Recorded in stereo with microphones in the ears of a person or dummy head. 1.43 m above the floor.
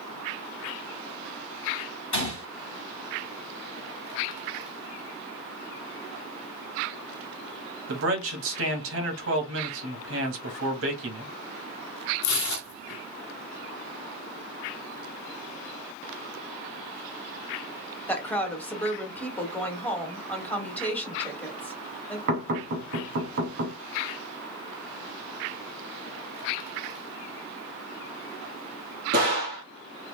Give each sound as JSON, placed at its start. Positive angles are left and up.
{"t": 2.1, "sound": "a gunshot", "side_deg": 30, "distance_m": 1.7}
{"t": 7.9, "sound": "a man speaking", "side_deg": -70, "distance_m": 1.4}
{"t": 12.2, "sound": "tearing paper", "side_deg": 60, "distance_m": 1.0}
{"t": 18.1, "sound": "a woman speaking", "side_deg": 15, "distance_m": 1.5}
{"t": 22.3, "sound": "knocking", "side_deg": -60, "distance_m": 1.8}
{"t": 29.1, "sound": "a gunshot", "side_deg": -50, "distance_m": 1.0}